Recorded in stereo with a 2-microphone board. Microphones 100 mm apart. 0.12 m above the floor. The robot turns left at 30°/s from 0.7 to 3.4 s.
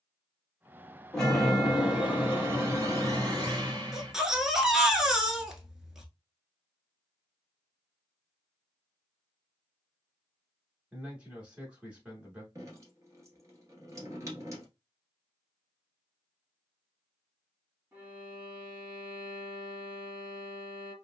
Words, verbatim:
In nineteen oh six, we spent the best.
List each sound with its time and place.
1.1 s a chime: 5° left, 1.8 m; by 4.1 s 60° right, 1.8 m
3.9 s a baby crying: 5° right (ahead or behind), 0.8 m
10.9 s a man speaking: 10° right (ahead or behind), 1.2 m
12.6 s dripping: 30° right (ahead or behind), 1.3 m
17.9 s a violin: 20° right (ahead or behind), 2.5 m